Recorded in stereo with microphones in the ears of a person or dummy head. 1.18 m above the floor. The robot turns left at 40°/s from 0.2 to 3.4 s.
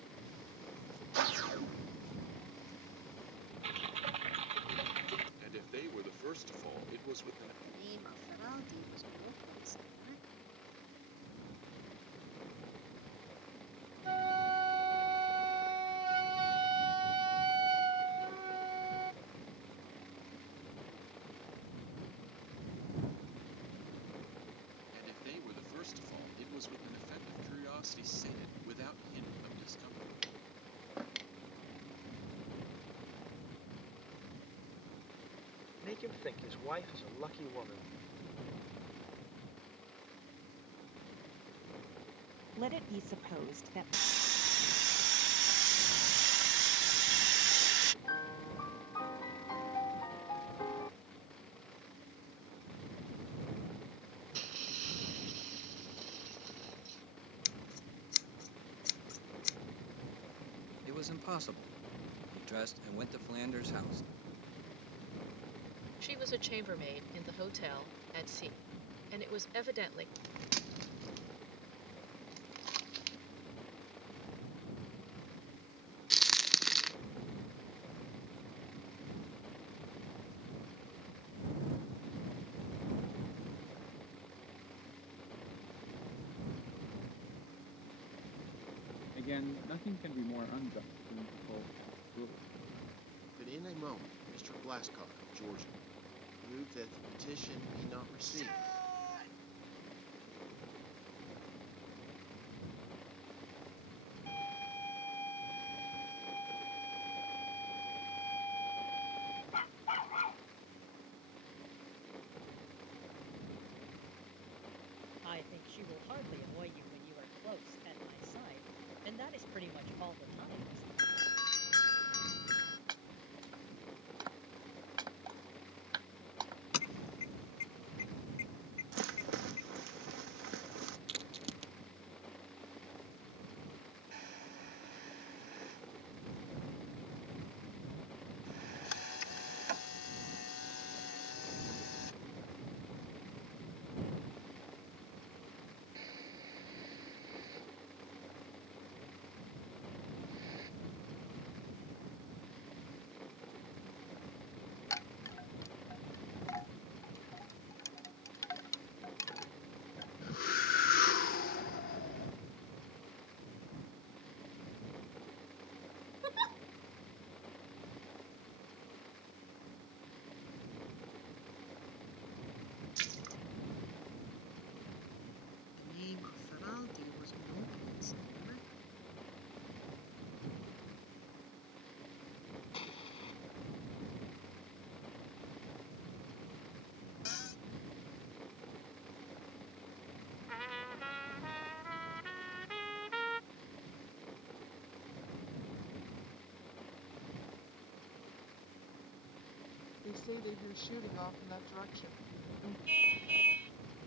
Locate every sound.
1.1 s a whoosh: 80° right; by 2.2 s 125° right
3.6 s typing on a keyboard: 35° right (ahead or behind)
5.4 s a man speaking: 55° right (ahead or behind)
7.6 s a woman speaking: 85° right
14.0 s a flute: 30° right (ahead or behind)
24.9 s a man speaking: 85° right
30.2 s tapping: 5° right (ahead or behind)
35.8 s a man speaking: 5° left (ahead or behind)
42.6 s a woman speaking: 45° right (ahead or behind)
43.9 s sawing: 60° right (ahead or behind)
48.0 s a piano: 20° left (ahead or behind)
54.3 s breaking glass: 45° right (ahead or behind)
57.5 s scissors: 55° left (ahead or behind)
60.9 s a man speaking: 75° right (ahead or behind)
66.0 s a woman speaking: 55° right (ahead or behind)
70.2 s a bell: 55° right (ahead or behind)
76.1 s a crack: centre (ahead or behind)
89.2 s a man speaking: 35° left (ahead or behind)
93.4 s a man speaking: 5° right (ahead or behind)
98.2 s a shout: 75° right (ahead or behind)
104.3 s a violin: 10° left (ahead or behind)
109.5 s a dog barking: 35° left (ahead or behind)
115.2 s a woman speaking: 40° right (ahead or behind)
121.0 s a doorbell: 25° left (ahead or behind)
122.9 s chopping: 20° right (ahead or behind)
126.7 s an alarm: 85° left
128.9 s a rattle: 65° right (ahead or behind)
131.1 s a crack: 30° right (ahead or behind)
134.1 s a drawer: 50° right (ahead or behind)
138.8 s a camera shutter: 85° left
145.9 s a drawer: 25° right (ahead or behind)
154.9 s a chime: 20° left (ahead or behind)
160.2 s a whoosh: 45° left (ahead or behind)
166.2 s a giggle: 20° right (ahead or behind)
173.0 s a splash: 70° right (ahead or behind)
175.8 s a woman speaking: 80° left
182.7 s an explosion: 30° left (ahead or behind)
187.2 s a cupboard door: 80° left
190.5 s a trumpet: 5° right (ahead or behind)
200.0 s a woman speaking: 25° left (ahead or behind)
202.9 s a car horn: 10° right (ahead or behind)